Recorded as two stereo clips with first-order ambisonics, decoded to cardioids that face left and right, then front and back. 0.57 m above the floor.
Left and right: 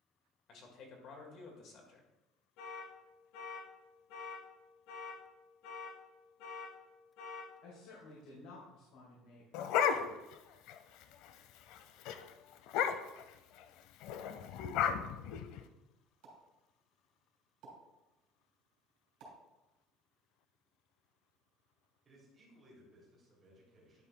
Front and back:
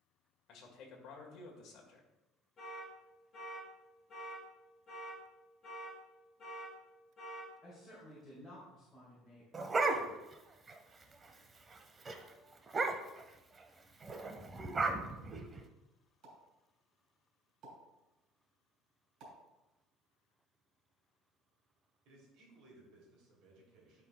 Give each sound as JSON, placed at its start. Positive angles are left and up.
{"t": 0.5, "sound": "a man speaking", "azimuth_deg": 45, "distance_m": 1.8}
{"t": 2.6, "sound": "an alarm", "azimuth_deg": 75, "distance_m": 4.0}
{"t": 7.6, "sound": "a woman speaking", "azimuth_deg": 80, "distance_m": 2.5}
{"t": 9.5, "sound": "a dog barking", "azimuth_deg": 110, "distance_m": 0.6}
{"t": 16.2, "sound": "a pop", "azimuth_deg": -130, "distance_m": 3.5}
{"t": 22.1, "sound": "a man speaking", "azimuth_deg": -160, "distance_m": 3.0}